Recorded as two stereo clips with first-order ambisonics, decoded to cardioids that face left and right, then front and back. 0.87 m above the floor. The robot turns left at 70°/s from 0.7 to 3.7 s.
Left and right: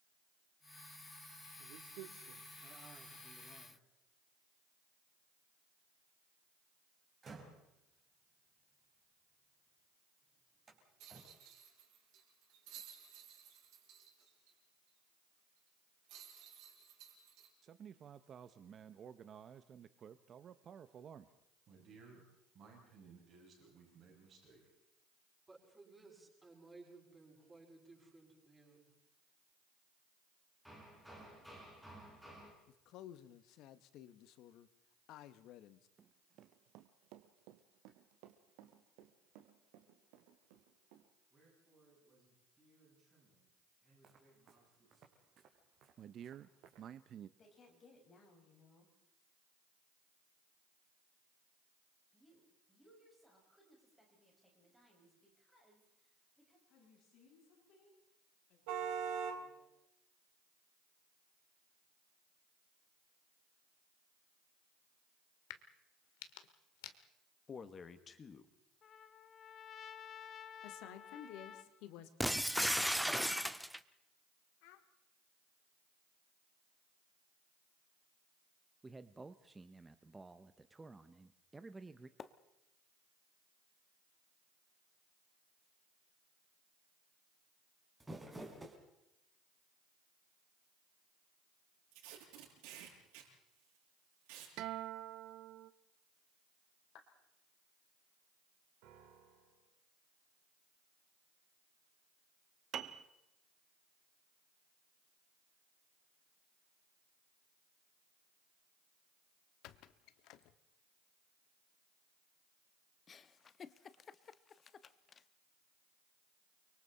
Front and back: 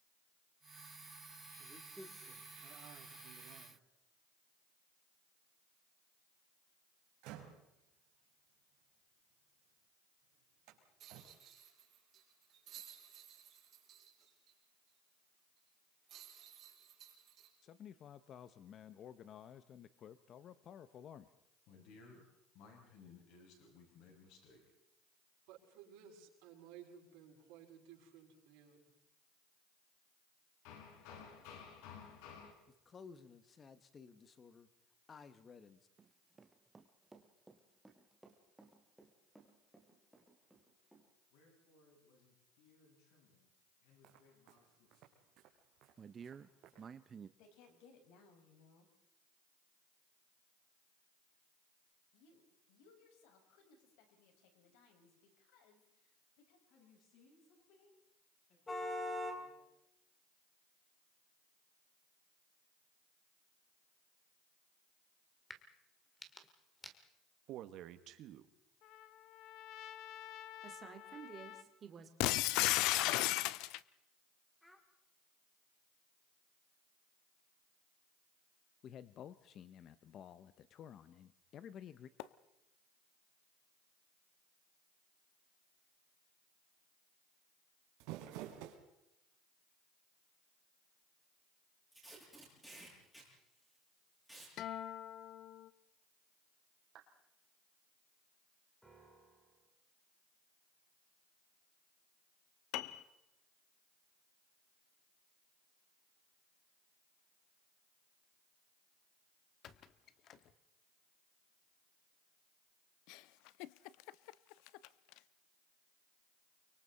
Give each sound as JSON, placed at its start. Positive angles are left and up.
{"t": 1.6, "sound": "a man speaking", "azimuth_deg": -65, "distance_m": 3.0}
{"t": 7.2, "sound": "a door slam", "azimuth_deg": -160, "distance_m": 4.5}
{"t": 11.0, "sound": "a rattle", "azimuth_deg": -125, "distance_m": 5.5}
{"t": 17.6, "sound": "a man speaking", "azimuth_deg": -40, "distance_m": 0.8}
{"t": 21.7, "sound": "a man speaking", "azimuth_deg": -35, "distance_m": 6.5}
{"t": 25.5, "sound": "a woman speaking", "azimuth_deg": -170, "distance_m": 7.5}
{"t": 30.6, "sound": "hammering", "azimuth_deg": 0, "distance_m": 4.5}
{"t": 32.7, "sound": "a man speaking", "azimuth_deg": 65, "distance_m": 1.2}
{"t": 36.0, "sound": "running footsteps", "azimuth_deg": -135, "distance_m": 0.9}
{"t": 41.3, "sound": "a man speaking", "azimuth_deg": -15, "distance_m": 9.5}
{"t": 44.0, "sound": "footsteps", "azimuth_deg": -150, "distance_m": 3.0}
{"t": 46.0, "sound": "a man speaking", "azimuth_deg": -130, "distance_m": 0.6}
{"t": 47.4, "sound": "a woman speaking", "azimuth_deg": 25, "distance_m": 5.0}
{"t": 52.1, "sound": "a woman speaking", "azimuth_deg": 0, "distance_m": 5.5}
{"t": 56.7, "sound": "a woman speaking", "azimuth_deg": 45, "distance_m": 9.5}
{"t": 58.7, "sound": "a car horn", "azimuth_deg": -80, "distance_m": 3.0}
{"t": 65.5, "sound": "a crack", "azimuth_deg": 80, "distance_m": 1.7}
{"t": 67.5, "sound": "a man speaking", "azimuth_deg": 150, "distance_m": 1.3}
{"t": 68.8, "sound": "a trumpet", "azimuth_deg": 35, "distance_m": 1.1}
{"t": 70.6, "sound": "a woman speaking", "azimuth_deg": 115, "distance_m": 2.0}
{"t": 72.2, "sound": "breaking glass", "azimuth_deg": 0, "distance_m": 0.6}
{"t": 74.6, "sound": "a child speaking", "azimuth_deg": 85, "distance_m": 1.8}
{"t": 78.8, "sound": "a man speaking", "azimuth_deg": -15, "distance_m": 0.7}
{"t": 82.2, "sound": "a splash", "azimuth_deg": 25, "distance_m": 0.8}
{"t": 88.0, "sound": "crumpling", "azimuth_deg": -175, "distance_m": 3.0}
{"t": 91.9, "sound": "tape being pulled", "azimuth_deg": -85, "distance_m": 7.5}
{"t": 94.6, "sound": "a guitar", "azimuth_deg": -50, "distance_m": 1.0}
{"t": 97.0, "sound": "a clap", "azimuth_deg": 130, "distance_m": 3.5}
{"t": 98.8, "sound": "a piano", "azimuth_deg": -90, "distance_m": 4.0}
{"t": 102.7, "sound": "a piano", "azimuth_deg": -30, "distance_m": 1.0}
{"t": 109.6, "sound": "a squeak", "azimuth_deg": 55, "distance_m": 1.0}
{"t": 113.1, "sound": "a giggle", "azimuth_deg": 25, "distance_m": 0.6}